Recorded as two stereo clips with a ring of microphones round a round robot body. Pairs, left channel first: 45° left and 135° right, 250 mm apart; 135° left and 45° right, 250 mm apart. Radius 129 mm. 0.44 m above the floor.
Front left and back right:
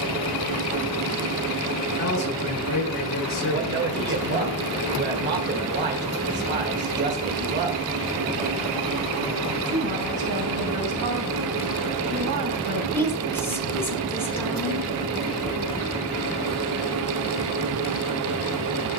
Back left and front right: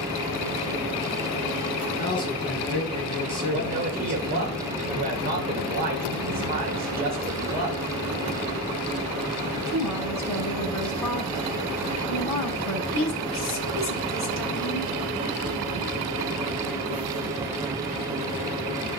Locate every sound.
2.0 s a man speaking: 65° left, 5 m
3.5 s a man speaking: 95° right, 1.5 m
9.7 s a woman speaking: 160° right, 3.5 m
12.9 s a woman speaking: 125° left, 2 m